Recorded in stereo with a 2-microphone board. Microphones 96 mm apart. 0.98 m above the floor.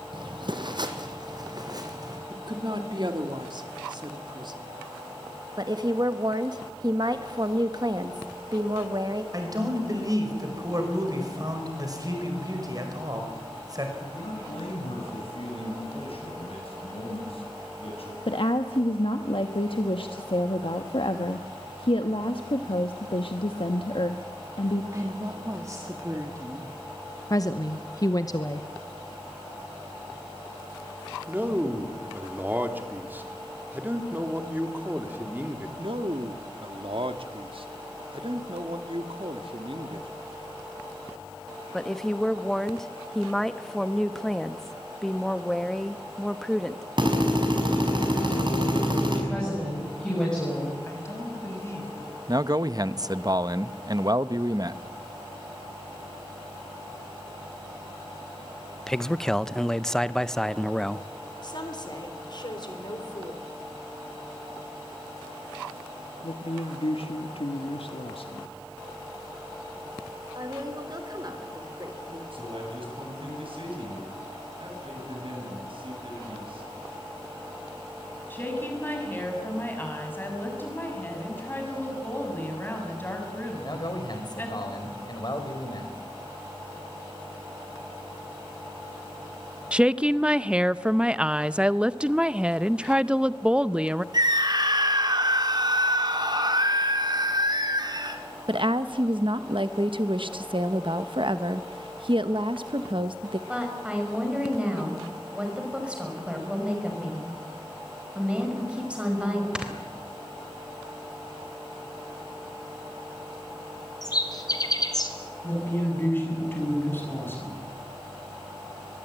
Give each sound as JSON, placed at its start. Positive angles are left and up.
{"t": 0.1, "sound": "footsteps", "side_deg": -55, "distance_m": 1.9}
{"t": 2.3, "sound": "a woman speaking", "side_deg": -50, "distance_m": 2.5}
{"t": 5.6, "sound": "a woman speaking", "side_deg": -45, "distance_m": 1.7}
{"t": 9.3, "sound": "a man speaking", "side_deg": -40, "distance_m": 5.5}
{"t": 14.1, "sound": "a man speaking", "side_deg": 85, "distance_m": 7.5}
{"t": 18.3, "sound": "a woman speaking", "side_deg": 65, "distance_m": 1.2}
{"t": 24.9, "sound": "a woman speaking", "side_deg": -35, "distance_m": 2.0}
{"t": 27.3, "sound": "a woman speaking", "side_deg": 40, "distance_m": 0.9}
{"t": 31.3, "sound": "a man speaking", "side_deg": -20, "distance_m": 2.5}
{"t": 35.8, "sound": "a man speaking", "side_deg": -70, "distance_m": 1.8}
{"t": 41.7, "sound": "a woman speaking", "side_deg": 5, "distance_m": 1.0}
{"t": 47.0, "sound": "a drill", "side_deg": -55, "distance_m": 6.0}
{"t": 49.3, "sound": "a woman speaking", "side_deg": 10, "distance_m": 7.0}
{"t": 50.9, "sound": "a man speaking", "side_deg": 30, "distance_m": 7.0}
{"t": 52.3, "sound": "a man speaking", "side_deg": -45, "distance_m": 0.8}
{"t": 58.9, "sound": "a man speaking", "side_deg": 5, "distance_m": 0.7}
{"t": 61.4, "sound": "a woman speaking", "side_deg": 50, "distance_m": 3.5}
{"t": 66.2, "sound": "a man speaking", "side_deg": 75, "distance_m": 1.5}
{"t": 70.3, "sound": "a woman speaking", "side_deg": -45, "distance_m": 3.5}
{"t": 72.3, "sound": "a man speaking", "side_deg": -65, "distance_m": 8.5}
{"t": 78.3, "sound": "a woman speaking", "side_deg": 20, "distance_m": 6.5}
{"t": 83.6, "sound": "a man speaking", "side_deg": 45, "distance_m": 4.5}
{"t": 89.7, "sound": "a woman speaking", "side_deg": -10, "distance_m": 0.6}
{"t": 94.1, "sound": "a scream", "side_deg": -45, "distance_m": 3.0}
{"t": 98.5, "sound": "a woman speaking", "side_deg": -60, "distance_m": 1.1}
{"t": 103.5, "sound": "a woman speaking", "side_deg": -10, "distance_m": 6.0}
{"t": 109.5, "sound": "snoring", "side_deg": -10, "distance_m": 3.0}
{"t": 114.0, "sound": "a bird", "side_deg": 40, "distance_m": 3.0}
{"t": 115.4, "sound": "a man speaking", "side_deg": 25, "distance_m": 6.5}